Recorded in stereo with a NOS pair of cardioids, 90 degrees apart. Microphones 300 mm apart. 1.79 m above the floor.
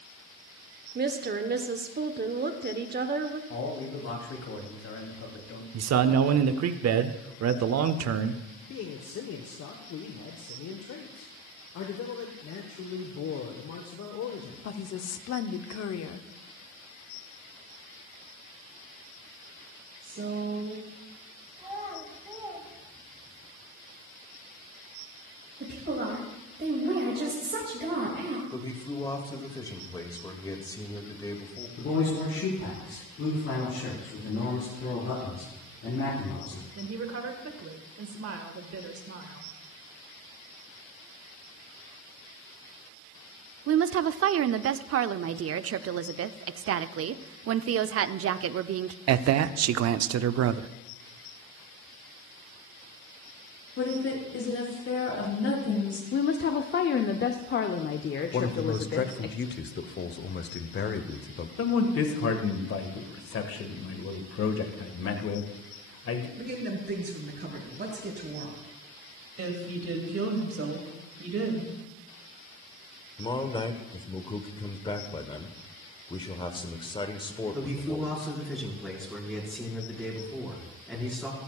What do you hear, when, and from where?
0.9 s a woman speaking: 35° right, 1.0 m
3.5 s a man speaking: 55° left, 3 m
5.7 s a man speaking: 60° right, 0.7 m
8.7 s a man speaking: 60° left, 1.2 m
14.6 s a woman speaking: 60° left, 0.9 m
20.0 s a woman speaking: 40° right, 1.3 m
21.6 s a child speaking: 10° right, 3 m
25.6 s a woman speaking: 35° right, 2.5 m
28.5 s a man speaking: 15° left, 2 m
31.8 s a man speaking: 50° left, 4.5 m
36.8 s a woman speaking: 60° right, 1.7 m
43.7 s a woman speaking: 50° right, 0.5 m
49.1 s a man speaking: 60° right, 0.6 m
53.8 s a woman speaking: 50° left, 4 m
56.1 s a woman speaking: 35° left, 0.7 m
58.3 s a man speaking: 35° left, 1.0 m
61.6 s a man speaking: 55° left, 1.7 m
66.4 s a woman speaking: 35° right, 4 m
69.4 s a woman speaking: 55° right, 2.5 m
73.2 s a man speaking: 15° left, 1.2 m
77.5 s a man speaking: straight ahead, 5 m